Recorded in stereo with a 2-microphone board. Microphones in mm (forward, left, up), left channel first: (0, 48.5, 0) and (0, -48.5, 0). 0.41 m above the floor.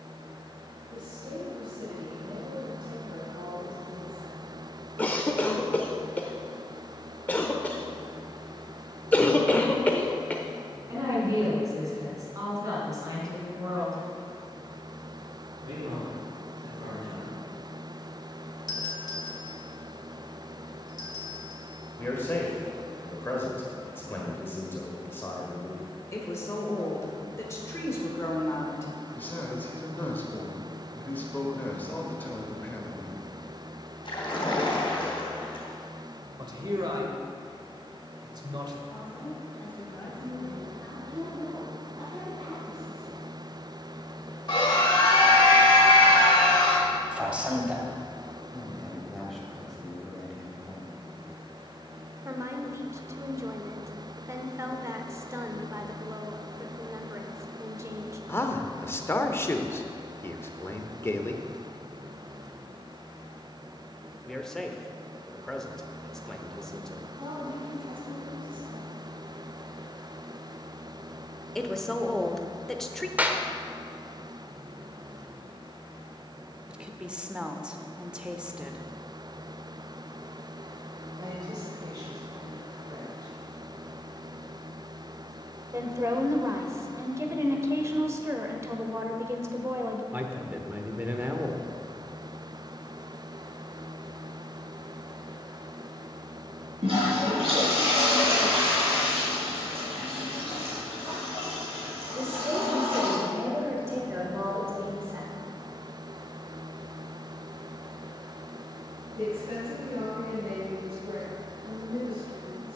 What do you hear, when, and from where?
0.9 s a woman speaking: 50° right (ahead or behind), 2.5 m
5.0 s a cough: 15° left (ahead or behind), 0.9 m
10.9 s a woman speaking: 35° right (ahead or behind), 3.5 m
15.6 s a man speaking: 70° right (ahead or behind), 3.5 m
18.7 s a doorbell: 45° left (ahead or behind), 2.5 m
22.0 s a man speaking: 20° left (ahead or behind), 1.6 m
26.1 s a woman speaking: 30° left (ahead or behind), 1.6 m
29.1 s a man speaking: 20° left (ahead or behind), 1.6 m
34.0 s a splash: 60° left (ahead or behind), 3 m
36.4 s a man speaking: 45° right (ahead or behind), 1.6 m
38.9 s a woman speaking: 20° left (ahead or behind), 2.5 m
41.0 s a woman speaking: 65° right (ahead or behind), 4 m
44.5 s a scream: 50° left (ahead or behind), 1.3 m
47.1 s a man speaking: 10° right (ahead or behind), 1.6 m
48.5 s a man speaking: centre (ahead or behind), 2.5 m
52.2 s a woman speaking: 30° right (ahead or behind), 1.0 m
58.3 s a man speaking: 25° left (ahead or behind), 0.8 m
64.3 s a man speaking: 5° left (ahead or behind), 0.9 m
67.2 s a woman speaking: 60° right (ahead or behind), 3.5 m
71.5 s a woman speaking: 5° left (ahead or behind), 0.8 m
73.2 s a clap: 15° right (ahead or behind), 0.8 m
76.7 s a woman speaking: 10° right (ahead or behind), 0.8 m
81.2 s a woman speaking: 45° right (ahead or behind), 1.7 m
85.7 s a woman speaking: 30° right (ahead or behind), 1.2 m
90.1 s a man speaking: 20° right (ahead or behind), 0.9 m
96.8 s a toilet flushing: 70° right (ahead or behind), 4.5 m
102.2 s a woman speaking: 25° right (ahead or behind), 1.7 m
109.2 s a woman speaking: 65° right (ahead or behind), 2.5 m